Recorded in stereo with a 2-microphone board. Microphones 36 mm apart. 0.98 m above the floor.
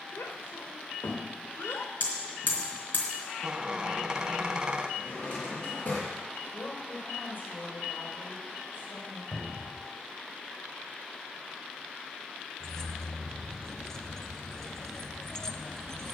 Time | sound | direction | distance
0.1 | a child speaking | 80° left | 2.5 m
2.0 | hammering | 50° left (ahead or behind) | 3.5 m
3.4 | a squeak | 25° right (ahead or behind) | 1.4 m
5.0 | a drawer | 55° left (ahead or behind) | 6 m
6.5 | a woman speaking | 55° left (ahead or behind) | 4 m
9.3 | a cupboard door | 85° left | 4.5 m
12.6 | keys jangling | 15° left (ahead or behind) | 0.8 m